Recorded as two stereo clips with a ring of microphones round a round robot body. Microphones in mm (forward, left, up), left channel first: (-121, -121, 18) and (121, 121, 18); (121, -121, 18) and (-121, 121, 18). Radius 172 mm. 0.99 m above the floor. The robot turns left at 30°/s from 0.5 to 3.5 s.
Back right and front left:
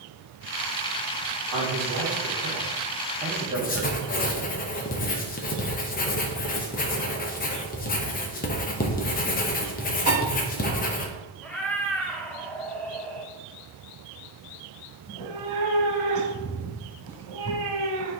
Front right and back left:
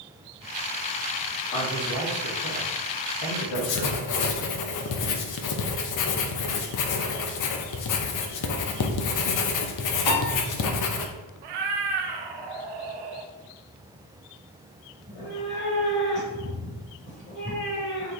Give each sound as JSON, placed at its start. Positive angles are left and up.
{"t": 1.5, "sound": "a man speaking", "azimuth_deg": 30, "distance_m": 2.0}
{"t": 3.5, "sound": "writing", "azimuth_deg": -70, "distance_m": 0.8}
{"t": 10.1, "sound": "a piano", "azimuth_deg": -30, "distance_m": 3.0}
{"t": 11.4, "sound": "a cat meowing", "azimuth_deg": 140, "distance_m": 0.8}
{"t": 15.0, "sound": "a cat meowing", "azimuth_deg": 15, "distance_m": 2.0}